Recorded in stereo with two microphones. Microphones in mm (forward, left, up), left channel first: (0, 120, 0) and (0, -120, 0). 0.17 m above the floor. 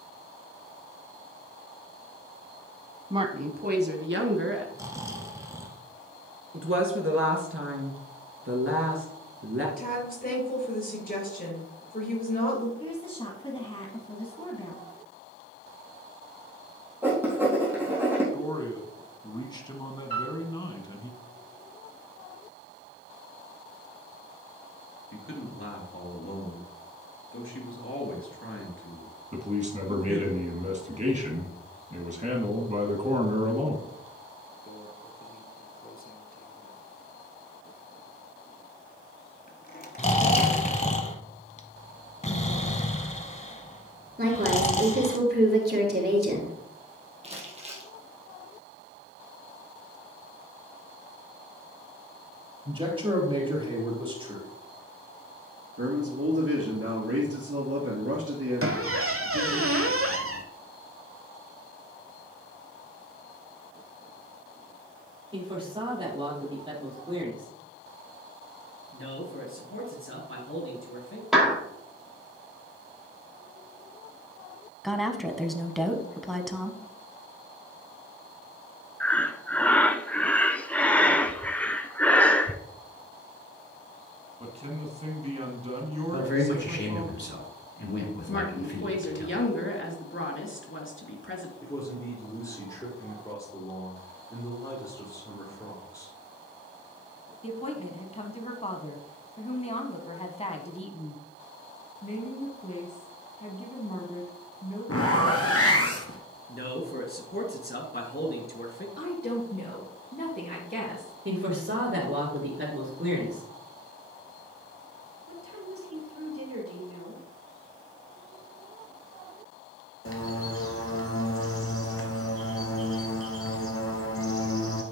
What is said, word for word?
Martin Poyser the Younger. It was for the last time, the last left. Tad was thankful for the suggestion, for he was not... Here's the shop for the hat and for the score bell. Gloria reached him on that very night, and he... He couldn't laugh all alone, though she was always trying to. The police never made any investigation. It was handled by the coroner alone. Likewise, Lucas will prove a curative agent. Conjecture of Major Hayward was true. Herman's whole division now raised itself up and rushed at the enemy. He foresaw that Wog would be fed with queerness. No, for it supports itself by holding to her finger. Got after it, there's no doubt, replied Tom. But can the thing be undone? You're well, very much ashamed of himself, and went with Martin Poyser the Younger, as the broadest, was to be present. It was indeed Lucy tripping across the lawn in the lightest of summer frocks. The appointment had come to her father, for whom the onlooker had fagged at Eton. Naming the place had given Margaret no... No, for it supports itself by holding to her finger. I don't know. Nothing, I guess. He foresaw that Wog would be fed with queerness. What time was he through dinner, do you know?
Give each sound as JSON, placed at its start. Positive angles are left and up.
{"t": 3.1, "sound": "a woman speaking", "side_deg": -15, "distance_m": 1.0}
{"t": 4.7, "sound": "snoring", "side_deg": -15, "distance_m": 1.1}
{"t": 6.5, "sound": "a woman speaking", "side_deg": -60, "distance_m": 2.0}
{"t": 9.8, "sound": "a woman speaking", "side_deg": 40, "distance_m": 4.0}
{"t": 12.8, "sound": "a woman speaking", "side_deg": 25, "distance_m": 1.5}
{"t": 17.0, "sound": "writing", "side_deg": -10, "distance_m": 3.5}
{"t": 18.3, "sound": "a man speaking", "side_deg": 15, "distance_m": 1.3}
{"t": 20.1, "sound": "a piano", "side_deg": -45, "distance_m": 4.0}
{"t": 25.1, "sound": "a man speaking", "side_deg": 60, "distance_m": 2.5}
{"t": 29.3, "sound": "a man speaking", "side_deg": -30, "distance_m": 1.7}
{"t": 34.7, "sound": "a microwave", "side_deg": 40, "distance_m": 1.2}
{"t": 40.0, "sound": "snoring", "side_deg": 30, "distance_m": 0.9}
{"t": 44.2, "sound": "a woman speaking", "side_deg": -40, "distance_m": 3.5}
{"t": 47.2, "sound": "crumpling", "side_deg": -25, "distance_m": 2.0}
{"t": 52.6, "sound": "a man speaking", "side_deg": -20, "distance_m": 3.5}
{"t": 55.8, "sound": "a man speaking", "side_deg": -65, "distance_m": 3.0}
{"t": 58.6, "sound": "a squeak", "side_deg": -65, "distance_m": 0.8}
{"t": 65.3, "sound": "a man speaking", "side_deg": -20, "distance_m": 4.0}
{"t": 68.9, "sound": "a man speaking", "side_deg": 60, "distance_m": 5.0}
{"t": 71.3, "sound": "a clap", "side_deg": 0, "distance_m": 5.0}
{"t": 74.8, "sound": "a woman speaking", "side_deg": 0, "distance_m": 1.1}
{"t": 79.0, "sound": "breathing", "side_deg": 5, "distance_m": 0.6}
{"t": 84.4, "sound": "a man speaking", "side_deg": -25, "distance_m": 1.7}
{"t": 86.1, "sound": "a man speaking", "side_deg": 50, "distance_m": 2.5}
{"t": 88.3, "sound": "a woman speaking", "side_deg": 55, "distance_m": 2.0}
{"t": 91.6, "sound": "a man speaking", "side_deg": 15, "distance_m": 5.0}
{"t": 97.4, "sound": "a woman speaking", "side_deg": 25, "distance_m": 1.1}
{"t": 102.0, "sound": "a woman speaking", "side_deg": 30, "distance_m": 1.1}
{"t": 104.9, "sound": "a zipper", "side_deg": 70, "distance_m": 1.6}
{"t": 106.5, "sound": "a man speaking", "side_deg": 40, "distance_m": 2.0}
{"t": 109.0, "sound": "a woman speaking", "side_deg": 40, "distance_m": 2.5}
{"t": 111.2, "sound": "a man speaking", "side_deg": -50, "distance_m": 3.0}
{"t": 115.3, "sound": "a woman speaking", "side_deg": -70, "distance_m": 3.0}
{"t": 120.0, "sound": "a bird", "side_deg": 65, "distance_m": 1.3}